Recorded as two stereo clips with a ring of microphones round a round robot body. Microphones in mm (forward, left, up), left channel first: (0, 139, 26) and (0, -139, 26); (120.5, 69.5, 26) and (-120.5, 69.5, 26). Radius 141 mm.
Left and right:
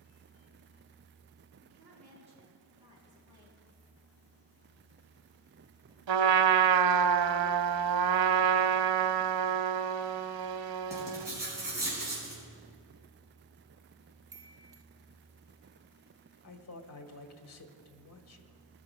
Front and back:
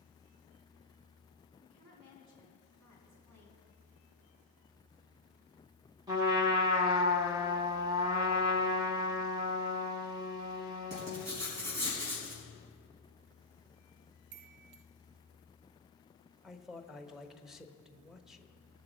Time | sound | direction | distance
1.6 | a woman speaking | 155° right | 5.5 m
6.1 | a trumpet | 105° right | 0.7 m
10.9 | writing | 170° right | 4.5 m
14.3 | a chime | 170° right | 0.6 m
16.4 | a man speaking | 95° left | 1.2 m